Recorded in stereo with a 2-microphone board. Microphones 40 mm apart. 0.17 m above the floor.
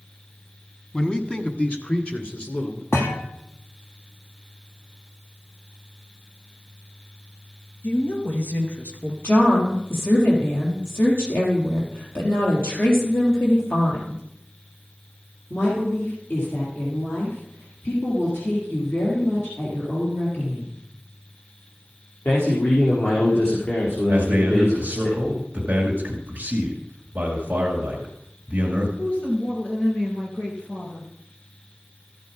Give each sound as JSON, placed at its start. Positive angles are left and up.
{"t": 0.9, "sound": "a man speaking", "side_deg": 20, "distance_m": 1.0}
{"t": 2.9, "sound": "a thud", "side_deg": 65, "distance_m": 1.9}
{"t": 7.8, "sound": "a woman speaking", "side_deg": 60, "distance_m": 2.0}
{"t": 9.2, "sound": "a woman speaking", "side_deg": 70, "distance_m": 4.0}
{"t": 15.5, "sound": "a woman speaking", "side_deg": 65, "distance_m": 4.0}
{"t": 22.2, "sound": "a man speaking", "side_deg": 60, "distance_m": 3.0}
{"t": 24.1, "sound": "a man speaking", "side_deg": -30, "distance_m": 2.0}
{"t": 29.0, "sound": "a woman speaking", "side_deg": 35, "distance_m": 3.5}